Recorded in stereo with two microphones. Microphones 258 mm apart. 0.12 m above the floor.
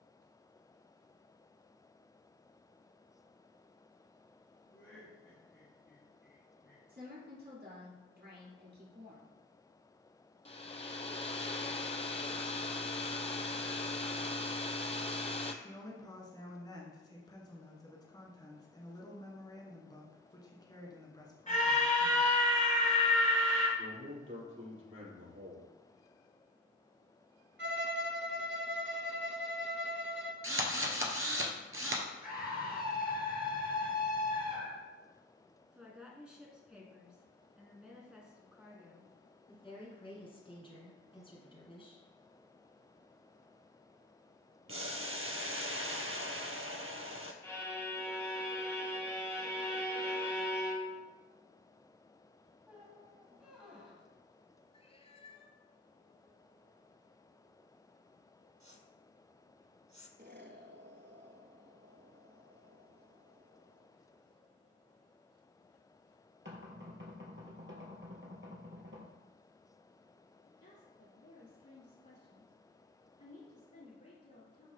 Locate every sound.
4.7 s laughter: 55° left (ahead or behind), 2.5 m; by 6.8 s 35° left (ahead or behind), 2.5 m
6.9 s a woman speaking: 45° right (ahead or behind), 2.5 m
10.4 s a hair dryer: 25° left (ahead or behind), 0.6 m
15.6 s a woman speaking: 15° left (ahead or behind), 1.4 m
21.5 s a scream: 30° left (ahead or behind), 1.6 m
23.8 s a man speaking: 50° right (ahead or behind), 3.5 m
27.6 s a violin: 50° right (ahead or behind), 0.8 m
30.4 s a drill: 55° right (ahead or behind), 1.2 m
32.2 s a scream: 35° left (ahead or behind), 2.5 m
35.7 s a woman speaking: 5° right (ahead or behind), 1.3 m
39.5 s a woman speaking: 20° left (ahead or behind), 1.7 m
44.7 s boiling: 55° right (ahead or behind), 0.9 m
47.4 s a violin: 10° left (ahead or behind), 1.3 m
52.7 s a squeak: 5° right (ahead or behind), 1.9 m
54.7 s a cat meowing: 25° left (ahead or behind), 1.0 m
58.6 s a whoosh: 50° left (ahead or behind), 0.7 m
60.2 s an explosion: 40° right (ahead or behind), 0.6 m
66.5 s knocking: 50° right (ahead or behind), 1.8 m
70.5 s a woman speaking: 65° left (ahead or behind), 3.5 m